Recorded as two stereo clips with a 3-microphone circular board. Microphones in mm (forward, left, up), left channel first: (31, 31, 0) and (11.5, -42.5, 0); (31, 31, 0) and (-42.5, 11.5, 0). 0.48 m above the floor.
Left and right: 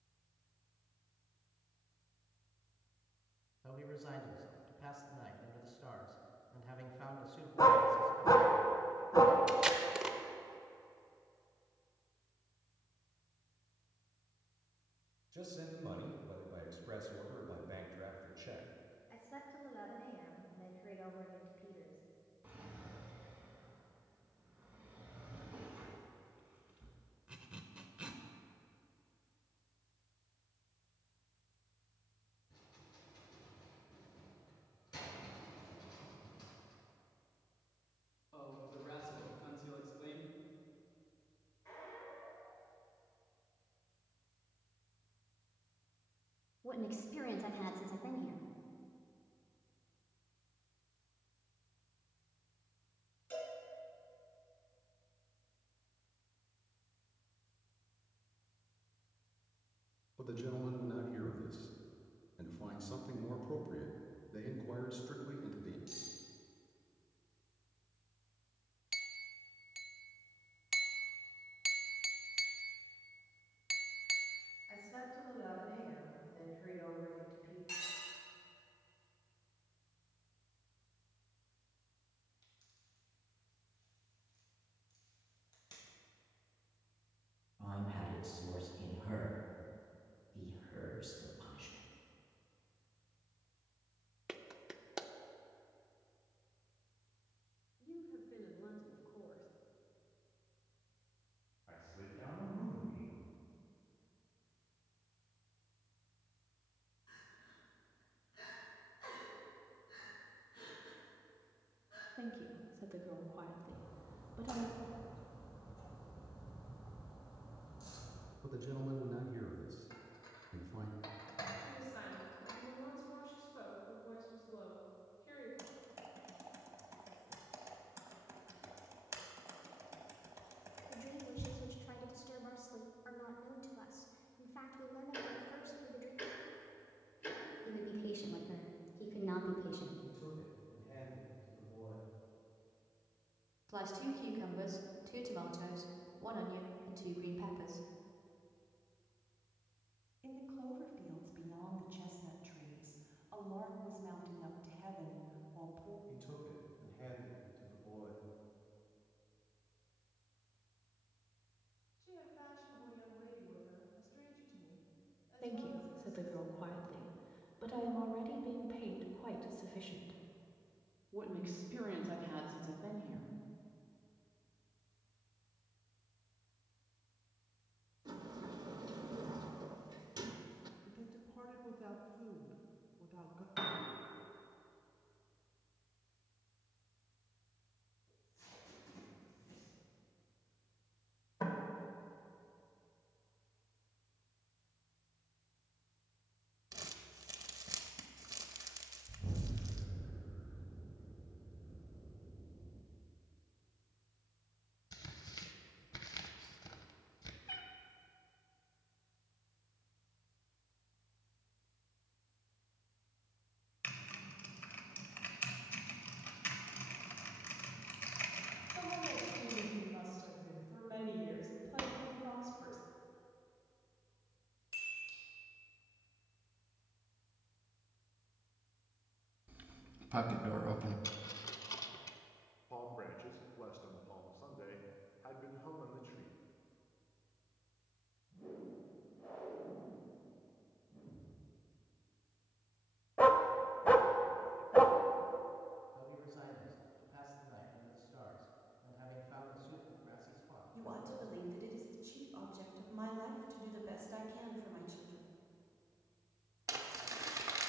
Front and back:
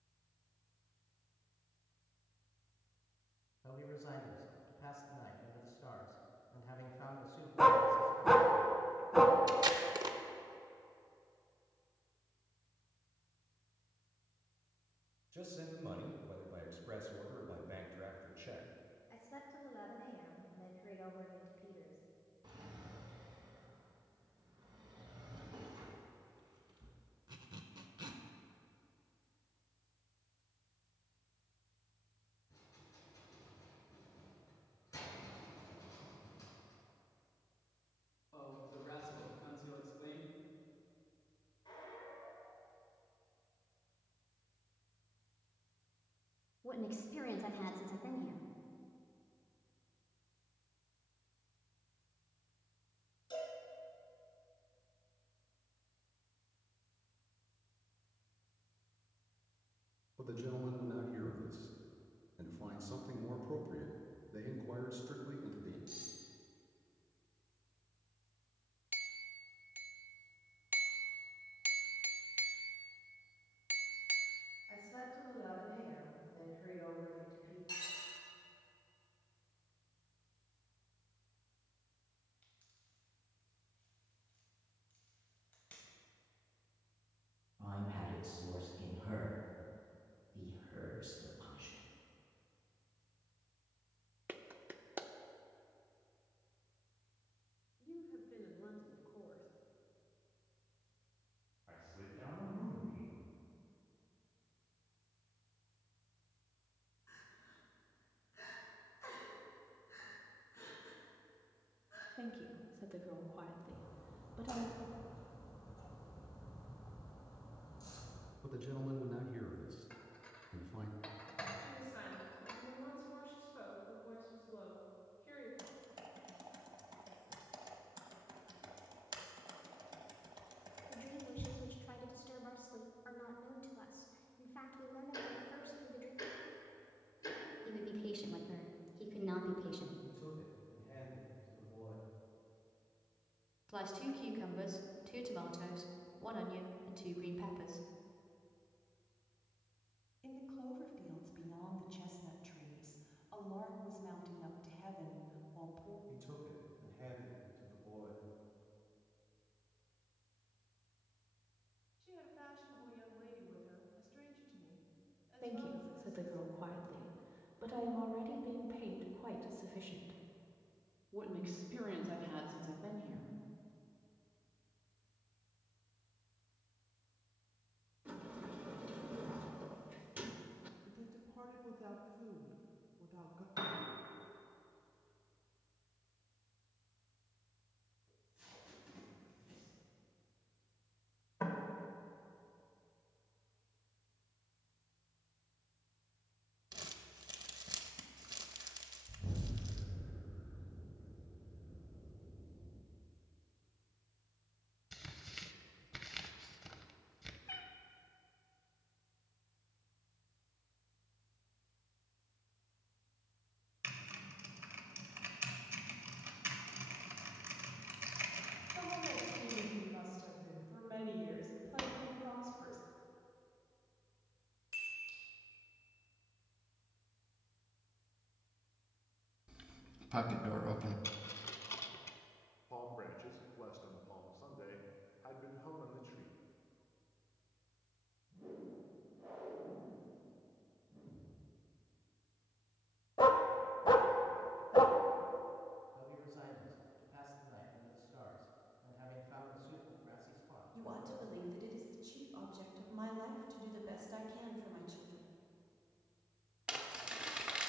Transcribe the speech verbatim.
So he resigned himself to pass the night under the stars, and having found a suitable place as it were, Just send him money, whether by express order or by bank draft or check. I slept till eleven a.m. and then hurried over again to Peter's. Oh, the rascal, Conseil exclaimed. What an experience I've had since I've been here. But the gentleman would not hear of this, and to find something more appropriate, they inquired strictly into the I slept till eleven a.m. and then hurried over again to Peter. I've had its source in her. Feed her still punishment. You have been in London, of course. I slid down the moonbeam. Thank you, said the girl quietly. But I... But the gentleman would not hear of this, and to find... She was silent, and when once more she spoke, her voice was low. Here you come. The dream wishes which try to disturb our sleep are not known to us. In fact, we learn of them first through the dream. He would be patient with her. He could not be patient. He took it and handed it to the boy. Slice two cucumbers, two tomatoes, one onion, and two green peppers. In the clover fields beyond the chestnut trees, a lark was mounting up to heaven while poor... He took it and handed it to the boy. She had a fashionable young lady with her, a stranger to me. Thank you, said the girl quietly, but I am already being paid quite sufficient. What an experience I've had since I've been here. And then departed without food, without go- The home at Trinity must have been, for many years, plentiful and prosperous. Pocket door open. Palm branches, blessed on the Palm Sunday, had been hung on the tree. So he resigned himself to pass the night under the stars, and having found a suitable grassy spot... You ought to believe that it is the chief object of my life to do the best I can for my children.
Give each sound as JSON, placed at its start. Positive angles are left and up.
{"t": 3.6, "sound": "a man speaking", "azimuth_deg": -20, "distance_m": 1.4}
{"t": 7.6, "sound": "a dog barking", "azimuth_deg": 105, "distance_m": 1.0}
{"t": 9.5, "sound": "tape being pulled", "azimuth_deg": 175, "distance_m": 0.6}
{"t": 15.3, "sound": "a man speaking", "azimuth_deg": -120, "distance_m": 1.5}
{"t": 19.1, "sound": "a woman speaking", "azimuth_deg": 25, "distance_m": 1.1}
{"t": 22.4, "sound": "a drawer", "azimuth_deg": -170, "distance_m": 1.5}
{"t": 27.3, "sound": "a zipper", "azimuth_deg": 180, "distance_m": 0.7}
{"t": 32.5, "sound": "a rattle", "azimuth_deg": 60, "distance_m": 3.5}
{"t": 38.3, "sound": "a man speaking", "azimuth_deg": 50, "distance_m": 3.0}
{"t": 41.6, "sound": "a squeak", "azimuth_deg": 30, "distance_m": 4.0}
{"t": 46.6, "sound": "a woman speaking", "azimuth_deg": 45, "distance_m": 1.1}
{"t": 53.3, "sound": "a cowbell", "azimuth_deg": 15, "distance_m": 3.0}
{"t": 60.2, "sound": "a man speaking", "azimuth_deg": 160, "distance_m": 1.5}
{"t": 65.9, "sound": "cutlery clinking", "azimuth_deg": 170, "distance_m": 3.5}
{"t": 68.9, "sound": "a clink", "azimuth_deg": 180, "distance_m": 0.6}
{"t": 74.7, "sound": "a woman speaking", "azimuth_deg": 45, "distance_m": 3.0}
{"t": 77.7, "sound": "dishes clattering", "azimuth_deg": 35, "distance_m": 3.0}
{"t": 82.4, "sound": "a pop", "azimuth_deg": 85, "distance_m": 2.5}
{"t": 87.6, "sound": "a man speaking", "azimuth_deg": 170, "distance_m": 4.0}
{"t": 94.3, "sound": "a clap", "azimuth_deg": -175, "distance_m": 0.5}
{"t": 97.8, "sound": "a woman speaking", "azimuth_deg": 65, "distance_m": 1.6}
{"t": 101.7, "sound": "a man speaking", "azimuth_deg": 135, "distance_m": 3.0}
{"t": 107.1, "sound": "crying", "azimuth_deg": 70, "distance_m": 2.5}
{"t": 112.2, "sound": "a woman speaking", "azimuth_deg": -125, "distance_m": 0.9}
{"t": 113.7, "sound": "a splash", "azimuth_deg": 50, "distance_m": 2.5}
{"t": 118.4, "sound": "a man speaking", "azimuth_deg": -95, "distance_m": 1.3}
{"t": 119.9, "sound": "dishes clattering", "azimuth_deg": 90, "distance_m": 1.1}
{"t": 121.6, "sound": "a woman speaking", "azimuth_deg": 70, "distance_m": 2.0}
{"t": 125.6, "sound": "typing on a keyboard", "azimuth_deg": -155, "distance_m": 0.9}
{"t": 130.9, "sound": "a woman speaking", "azimuth_deg": 60, "distance_m": 1.3}
{"t": 135.1, "sound": "ticking", "azimuth_deg": 20, "distance_m": 1.8}
{"t": 137.7, "sound": "a woman speaking", "azimuth_deg": 115, "distance_m": 1.4}
{"t": 140.0, "sound": "a man speaking", "azimuth_deg": 65, "distance_m": 2.5}
{"t": 143.7, "sound": "a woman speaking", "azimuth_deg": -90, "distance_m": 1.2}
{"t": 150.2, "sound": "a woman speaking", "azimuth_deg": -60, "distance_m": 1.4}
{"t": 156.1, "sound": "a man speaking", "azimuth_deg": 145, "distance_m": 2.5}
{"t": 162.0, "sound": "a woman speaking", "azimuth_deg": 115, "distance_m": 2.5}
{"t": 165.4, "sound": "a woman speaking", "azimuth_deg": 150, "distance_m": 1.6}
{"t": 171.1, "sound": "a woman speaking", "azimuth_deg": -130, "distance_m": 1.3}
{"t": 178.1, "sound": "a sliding door", "azimuth_deg": -100, "distance_m": 0.6}
{"t": 180.8, "sound": "a woman speaking", "azimuth_deg": -175, "distance_m": 1.0}
{"t": 183.6, "sound": "a piano", "azimuth_deg": 165, "distance_m": 1.9}
{"t": 188.1, "sound": "tape being pulled", "azimuth_deg": 120, "distance_m": 3.5}
{"t": 191.4, "sound": "knocking", "azimuth_deg": 65, "distance_m": 1.5}
{"t": 196.7, "sound": "crumpling", "azimuth_deg": -140, "distance_m": 0.6}
{"t": 199.1, "sound": "an explosion", "azimuth_deg": 65, "distance_m": 2.5}
{"t": 204.9, "sound": "tearing paper", "azimuth_deg": 105, "distance_m": 0.6}
{"t": 207.5, "sound": "a cat meowing", "azimuth_deg": 50, "distance_m": 0.7}
{"t": 213.8, "sound": "typing on a keyboard", "azimuth_deg": 135, "distance_m": 0.8}
{"t": 218.8, "sound": "a woman speaking", "azimuth_deg": -140, "distance_m": 3.0}
{"t": 221.8, "sound": "a pop", "azimuth_deg": -105, "distance_m": 0.8}
{"t": 224.7, "sound": "a chime", "azimuth_deg": -140, "distance_m": 2.0}
{"t": 229.5, "sound": "a sliding door", "azimuth_deg": -110, "distance_m": 0.6}
{"t": 231.0, "sound": "a dropped coin", "azimuth_deg": 60, "distance_m": 0.5}
{"t": 232.7, "sound": "a man speaking", "azimuth_deg": 35, "distance_m": 0.9}
{"t": 238.3, "sound": "a whoosh", "azimuth_deg": 145, "distance_m": 2.5}
{"t": 243.2, "sound": "a dog barking", "azimuth_deg": 5, "distance_m": 0.7}
{"t": 245.9, "sound": "a man speaking", "azimuth_deg": -135, "distance_m": 2.5}
{"t": 250.7, "sound": "a woman speaking", "azimuth_deg": -150, "distance_m": 1.4}
{"t": 256.7, "sound": "crumpling", "azimuth_deg": -95, "distance_m": 0.8}